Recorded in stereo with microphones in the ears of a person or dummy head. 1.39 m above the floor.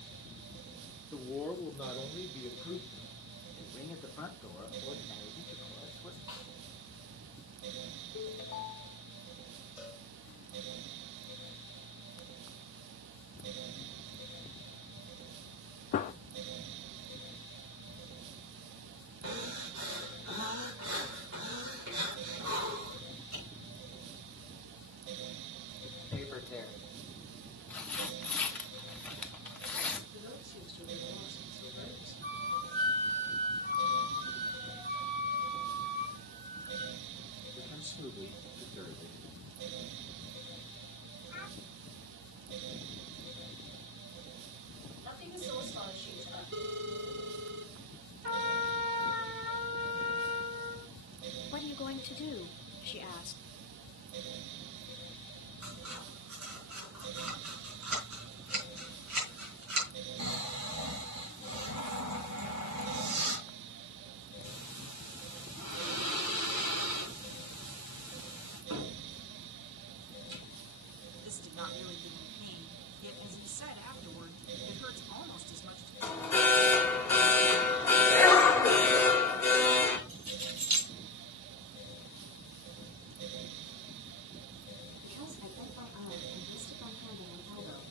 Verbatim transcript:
The war will not only be approved. To ring at the front door, ordinary intercourse was paper tear. Smoothly to Thursday. Nothing is so astonishing to us. What are you going to do? She asked. Not really giving pain, yet as he said afterward, it hurts almost as much to because I bent my arm and twisted my hand in my elbow,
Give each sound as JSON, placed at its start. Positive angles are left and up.
{"t": 1.1, "sound": "a man speaking", "side_deg": 0, "distance_m": 1.1}
{"t": 3.6, "sound": "a man speaking", "side_deg": 10, "distance_m": 1.2}
{"t": 6.3, "sound": "a snare drum", "side_deg": -20, "distance_m": 2.5}
{"t": 8.1, "sound": "a ringtone", "side_deg": 45, "distance_m": 0.8}
{"t": 9.8, "sound": "a cowbell", "side_deg": -5, "distance_m": 1.6}
{"t": 15.9, "sound": "a gunshot", "side_deg": 40, "distance_m": 0.5}
{"t": 19.2, "sound": "breathing", "side_deg": -65, "distance_m": 4.5}
{"t": 23.3, "sound": "tapping", "side_deg": -80, "distance_m": 5.5}
{"t": 26.1, "sound": "tearing paper", "side_deg": 10, "distance_m": 1.1}
{"t": 30.1, "sound": "a woman speaking", "side_deg": -85, "distance_m": 5.5}
{"t": 32.2, "sound": "a flute", "side_deg": -70, "distance_m": 3.0}
{"t": 37.5, "sound": "a man speaking", "side_deg": -30, "distance_m": 1.5}
{"t": 41.3, "sound": "a child speaking", "side_deg": -15, "distance_m": 1.5}
{"t": 45.0, "sound": "a woman speaking", "side_deg": -65, "distance_m": 4.0}
{"t": 46.5, "sound": "a phone ringing", "side_deg": -45, "distance_m": 0.6}
{"t": 48.2, "sound": "a trumpet", "side_deg": -45, "distance_m": 1.3}
{"t": 51.5, "sound": "a woman speaking", "side_deg": 45, "distance_m": 0.6}
{"t": 55.6, "sound": "scissors", "side_deg": -75, "distance_m": 4.5}
{"t": 60.2, "sound": "snoring", "side_deg": -75, "distance_m": 3.0}
{"t": 64.4, "sound": "breathing", "side_deg": -65, "distance_m": 3.0}
{"t": 68.7, "sound": "a cupboard door", "side_deg": -75, "distance_m": 2.0}
{"t": 71.2, "sound": "a woman speaking", "side_deg": -75, "distance_m": 0.6}
{"t": 76.0, "sound": "an alarm", "side_deg": 10, "distance_m": 1.8}
{"t": 80.1, "sound": "keys jangling", "side_deg": -65, "distance_m": 6.5}
{"t": 85.0, "sound": "a woman speaking", "side_deg": -85, "distance_m": 2.5}